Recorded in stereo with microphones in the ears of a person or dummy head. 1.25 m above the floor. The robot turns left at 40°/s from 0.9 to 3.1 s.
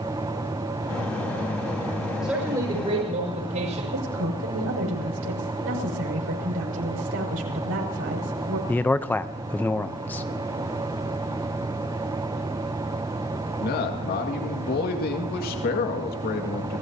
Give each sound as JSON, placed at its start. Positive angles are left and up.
{"t": 2.2, "sound": "a man speaking", "azimuth_deg": -5, "distance_m": 5.0}
{"t": 3.9, "sound": "a woman speaking", "side_deg": -75, "distance_m": 6.0}
{"t": 8.7, "sound": "a man speaking", "side_deg": 10, "distance_m": 0.6}
{"t": 13.6, "sound": "a man speaking", "side_deg": 50, "distance_m": 1.9}